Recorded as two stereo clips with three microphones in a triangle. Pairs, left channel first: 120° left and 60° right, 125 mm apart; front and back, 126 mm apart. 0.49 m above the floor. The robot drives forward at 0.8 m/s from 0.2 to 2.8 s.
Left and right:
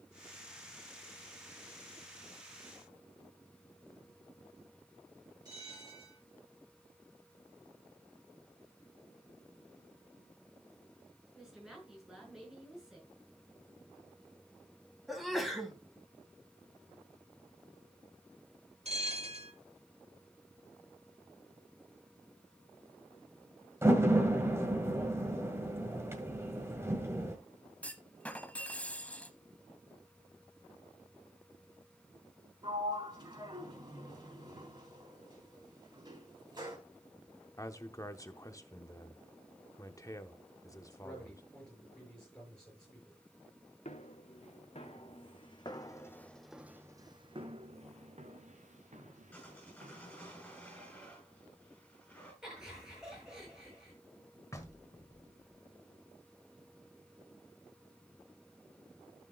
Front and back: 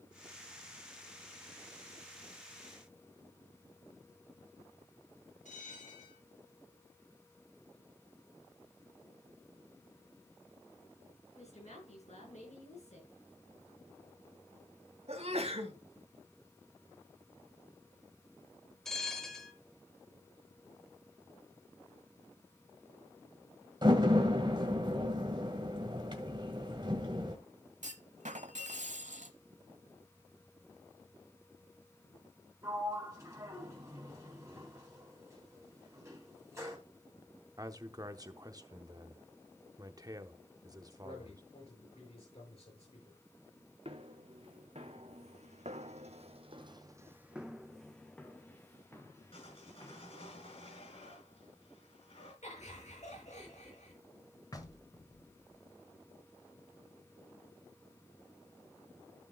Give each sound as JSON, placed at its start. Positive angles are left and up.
{"t": 5.5, "sound": "a bell", "azimuth_deg": 0, "distance_m": 6.5}
{"t": 11.3, "sound": "a woman speaking", "azimuth_deg": 25, "distance_m": 6.5}
{"t": 15.1, "sound": "a sneeze", "azimuth_deg": -150, "distance_m": 2.5}
{"t": 18.9, "sound": "a bell", "azimuth_deg": -85, "distance_m": 1.3}
{"t": 23.8, "sound": "a door slam", "azimuth_deg": -130, "distance_m": 1.7}
{"t": 27.8, "sound": "a clunk", "azimuth_deg": -165, "distance_m": 0.7}
{"t": 32.6, "sound": "a sliding door", "azimuth_deg": -110, "distance_m": 3.5}
{"t": 37.6, "sound": "a man speaking", "azimuth_deg": 155, "distance_m": 0.8}
{"t": 40.9, "sound": "a man speaking", "azimuth_deg": 35, "distance_m": 7.5}
{"t": 43.9, "sound": "footsteps", "azimuth_deg": 145, "distance_m": 2.5}
{"t": 49.3, "sound": "sawing", "azimuth_deg": 40, "distance_m": 8.0}
{"t": 52.4, "sound": "laughter", "azimuth_deg": 25, "distance_m": 7.5}
{"t": 54.5, "sound": "knocking", "azimuth_deg": 55, "distance_m": 1.6}